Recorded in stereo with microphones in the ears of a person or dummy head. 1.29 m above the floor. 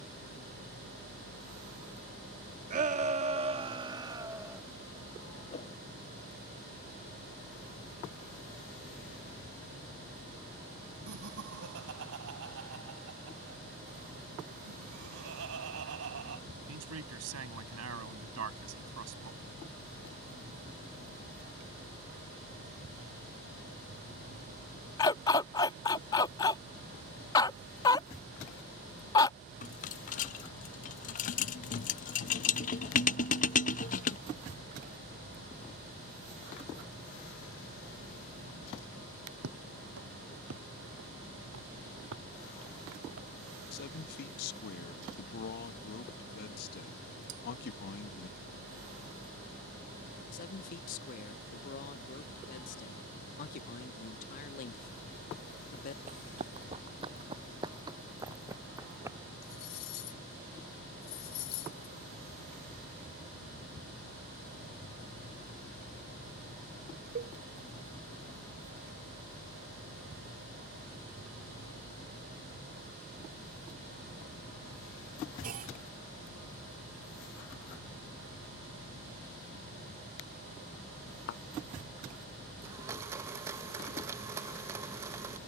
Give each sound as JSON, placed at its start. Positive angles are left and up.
{"t": 2.7, "sound": "a shout", "side_deg": -40}
{"t": 5.5, "sound": "a whoosh", "side_deg": 30}
{"t": 11.1, "sound": "laughter", "side_deg": -80}
{"t": 16.7, "sound": "a man speaking", "side_deg": -90}
{"t": 25.0, "sound": "a dog barking", "side_deg": 20}
{"t": 29.6, "sound": "a rattle", "side_deg": 40}
{"t": 39.4, "sound": "footsteps", "side_deg": -70}
{"t": 43.7, "sound": "a man speaking", "side_deg": 60}
{"t": 47.3, "sound": "cutlery clinking", "side_deg": -65}
{"t": 50.3, "sound": "a man speaking", "side_deg": 55}
{"t": 56.1, "sound": "running footsteps", "side_deg": -40}
{"t": 59.4, "sound": "cutlery clinking", "side_deg": 75}
{"t": 67.2, "sound": "a cowbell", "side_deg": -45}
{"t": 75.4, "sound": "a clunk", "side_deg": -50}
{"t": 81.3, "sound": "a thud", "side_deg": 60}
{"t": 82.6, "sound": "a blender", "side_deg": -20}